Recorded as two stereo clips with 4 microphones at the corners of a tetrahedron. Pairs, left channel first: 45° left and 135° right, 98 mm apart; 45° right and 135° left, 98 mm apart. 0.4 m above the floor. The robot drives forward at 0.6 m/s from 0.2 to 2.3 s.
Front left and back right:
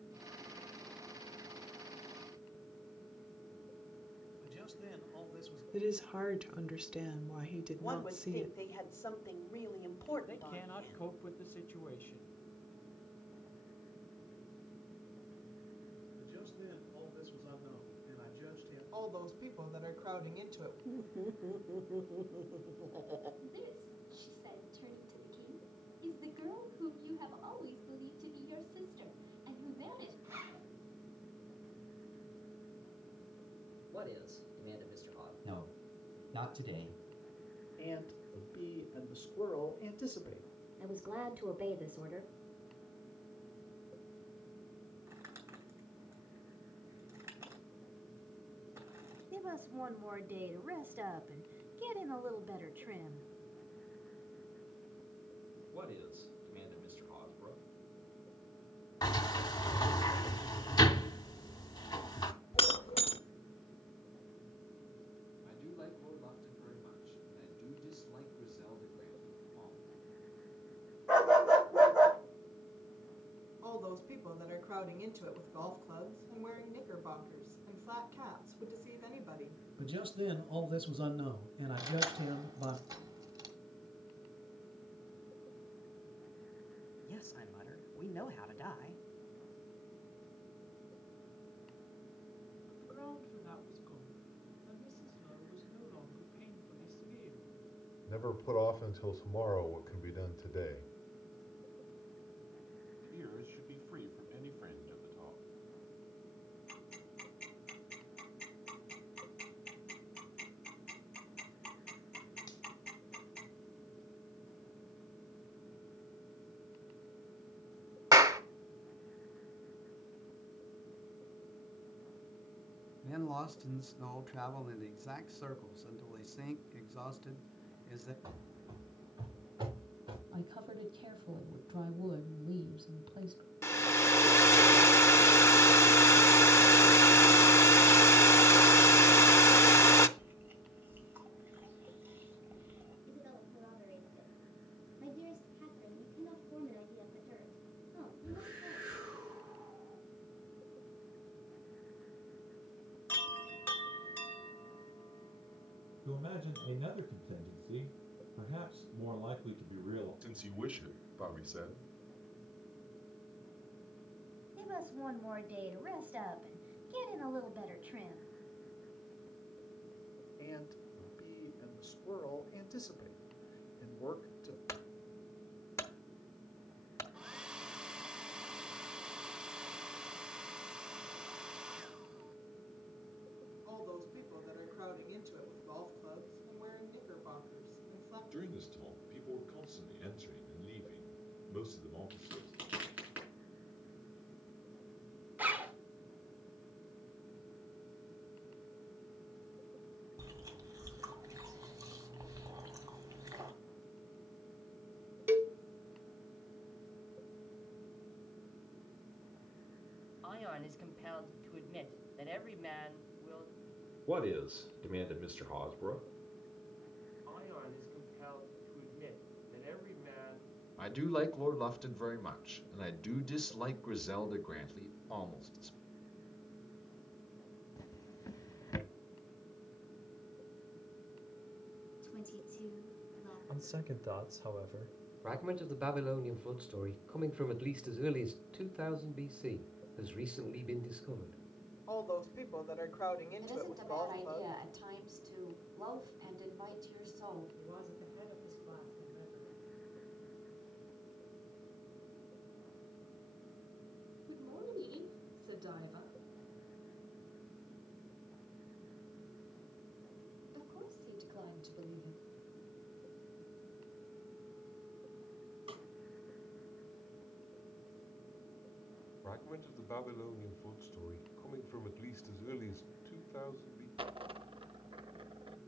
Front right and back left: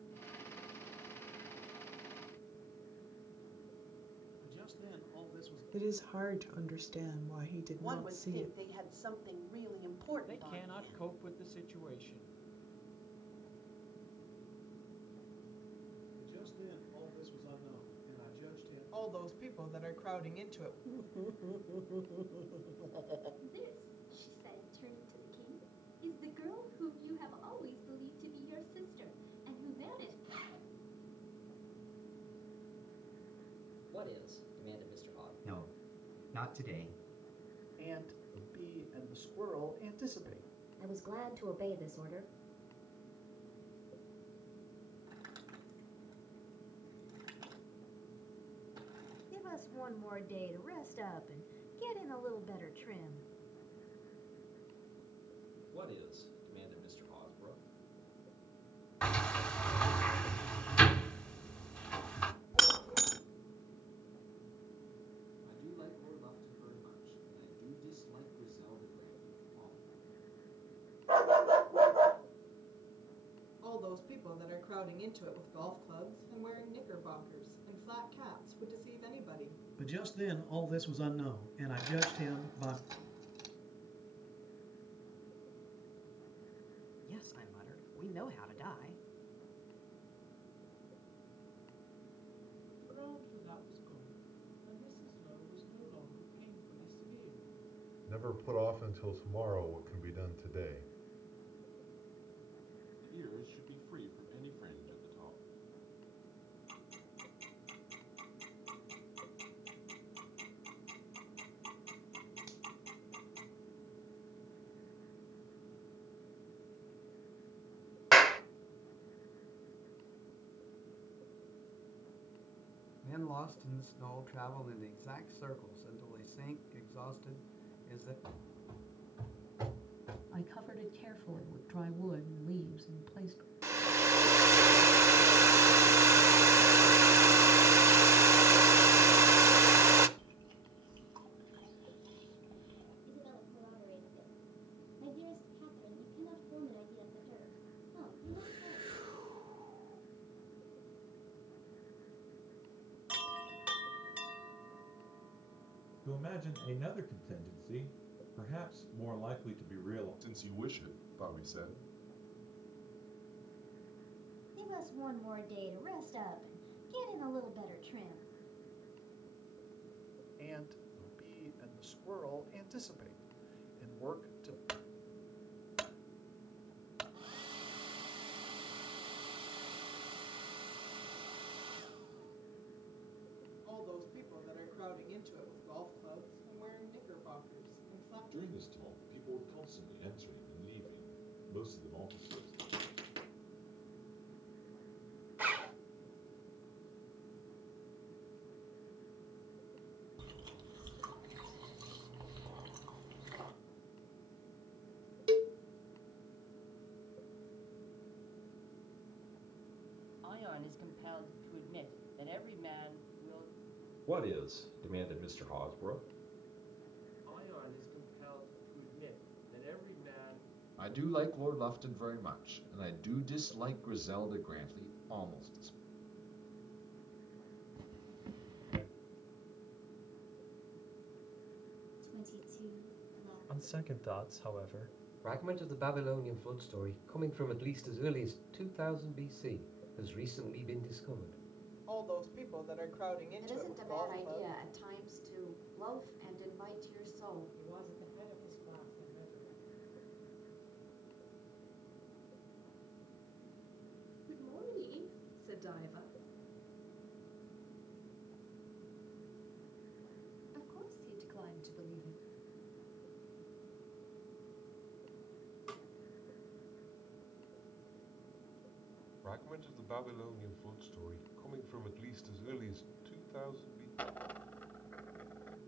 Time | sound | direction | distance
4.4 | a man speaking | 135° left | 2.5 m
5.7 | a woman speaking | 150° left | 1.2 m
7.8 | a woman speaking | 100° left | 1.7 m
10.3 | a man speaking | 15° left | 0.8 m
16.2 | a man speaking | 160° left | 4.5 m
18.9 | a woman speaking | 130° right | 1.1 m
20.9 | laughter | 175° left | 0.9 m
23.4 | a woman speaking | straight behind | 4 m
30.2 | a zipper | 160° left | 3 m
33.9 | a man speaking | 165° left | 4.5 m
35.4 | a man speaking | 160° right | 3.5 m
37.8 | a man speaking | 95° left | 1.4 m
40.8 | a woman speaking | 165° left | 1.3 m
45.1 | crumpling | 170° left | 2.5 m
49.3 | a woman speaking | 90° right | 0.8 m
55.7 | a man speaking | 155° left | 4.5 m
59.0 | a sliding door | 25° left | 1.1 m
62.5 | breaking glass | 45° left | 0.7 m
65.4 | a man speaking | 135° left | 2.5 m
71.1 | a dog barking | 145° left | 6.5 m
73.6 | a woman speaking | 165° left | 4 m
79.8 | a man speaking | 135° right | 2.5 m
81.8 | keys jangling | straight behind | 1.3 m
87.1 | a man speaking | 10° left | 0.9 m
92.7 | a woman speaking | 125° left | 4 m
98.1 | a man speaking | 80° left | 1.4 m
103.0 | a man speaking | 165° left | 2 m
106.7 | ticking | 125° left | 5 m
112.5 | a finger snap | 85° left | 1.7 m
118.1 | a clap | 135° right | 1.0 m
123.0 | a man speaking | 50° right | 0.8 m
128.2 | running footsteps | 175° left | 3 m
130.3 | a woman speaking | 150° right | 2.5 m
133.6 | a hair dryer | 95° left | 0.6 m
140.2 | chewing | 160° left | 2 m
143.1 | a woman speaking | 145° left | 7 m
148.2 | a whoosh | 145° left | 7 m
153.1 | a chime | 80° left | 1.5 m
156.1 | a man speaking | 135° right | 3.5 m
160.2 | a man speaking | 150° left | 2 m
164.6 | a woman speaking | 150° left | 3 m
170.4 | a man speaking | 50° left | 1.1 m
174.7 | a clunk | 60° left | 1.0 m
177.1 | a hair dryer | 145° left | 0.7 m
183.7 | a woman speaking | 170° left | 4 m
188.3 | a man speaking | 140° left | 6.5 m
192.1 | a crack | 150° left | 5 m
195.4 | a zipper | 175° left | 1.4 m
200.2 | chewing | 175° left | 2 m
205.3 | a cowbell | 160° left | 0.5 m
210.2 | a man speaking | 135° left | 1.6 m
214.1 | a man speaking | 155° left | 1.1 m
217.3 | a man speaking | 160° left | 4.5 m
220.8 | a man speaking | 130° left | 1.2 m
227.8 | a drawer | 95° left | 0.6 m
232.0 | a woman speaking | 120° left | 5 m
233.5 | a man speaking | 150° right | 1.1 m
235.2 | a man speaking | 170° left | 1.3 m
241.9 | a woman speaking | 90° left | 1.7 m
243.4 | a woman speaking | straight behind | 4 m
247.6 | a man speaking | 175° left | 5 m
254.3 | a woman speaking | straight behind | 4 m
260.5 | a woman speaking | 160° right | 2 m
265.7 | a snare drum | 135° right | 2 m
269.2 | a man speaking | 65° left | 1.1 m
274.0 | a dropped coin | 115° right | 0.5 m